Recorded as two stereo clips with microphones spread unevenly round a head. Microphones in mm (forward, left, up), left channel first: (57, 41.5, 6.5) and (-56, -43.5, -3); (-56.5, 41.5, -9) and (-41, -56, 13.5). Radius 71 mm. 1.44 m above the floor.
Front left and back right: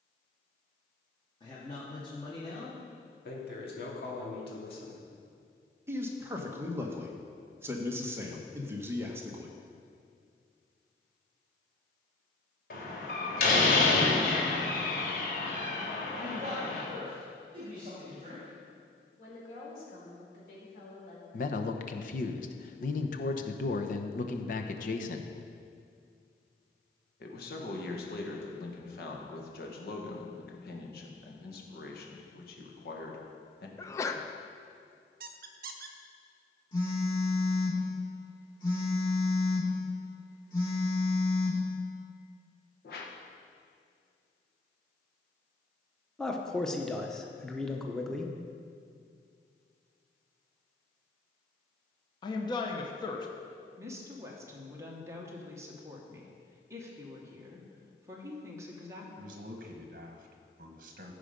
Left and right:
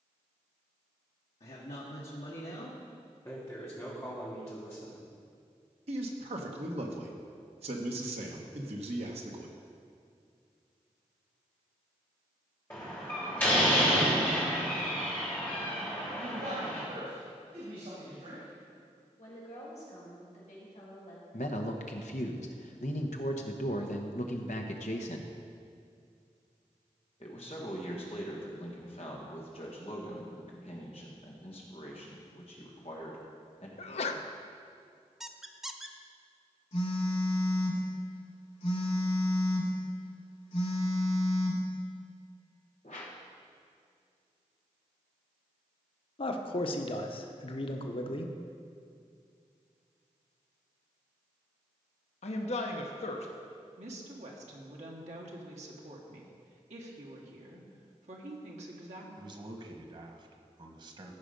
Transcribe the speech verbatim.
I have not mentioned money now. There there is no call on me to listen. He is perfectly lovely," said Missus Sam enthusiastically. You've got me first. Give me something to drink. When the girl was gone, the big fella left. Meta looked confused, leaning towards the door, then looking back at Jason. It was several years later that Lincoln found with Judge Logan the companionship and inspiration which he required. And Of course he does, agreed Uncle Wiggily. I am dying of thirst. Mister Weston would undoubtedly support me, if he were here, for he thinks exactly. It was located aft, on the stern.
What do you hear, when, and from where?
1.4 s a man speaking: 95° left, 1.5 m
3.2 s a man speaking: 25° left, 2.5 m
5.9 s a man speaking: 70° right, 1.2 m
12.7 s a door slam: 20° left, 3.5 m
16.2 s a man speaking: 90° right, 2.5 m
19.2 s a woman speaking: 65° left, 4 m
21.3 s a man speaking: 65° left, 0.9 m
27.2 s a man speaking: 60° left, 1.7 m
33.8 s a sneeze: 105° left, 0.7 m
35.2 s a squeak: 160° right, 0.8 m
36.7 s a phone buzzing: 100° left, 3 m
42.8 s a whoosh: 60° left, 1.2 m
46.2 s a man speaking: 125° left, 0.9 m
52.2 s a man speaking: 100° left, 0.9 m
53.8 s a woman speaking: 75° right, 1.5 m
59.2 s a man speaking: 115° right, 1.3 m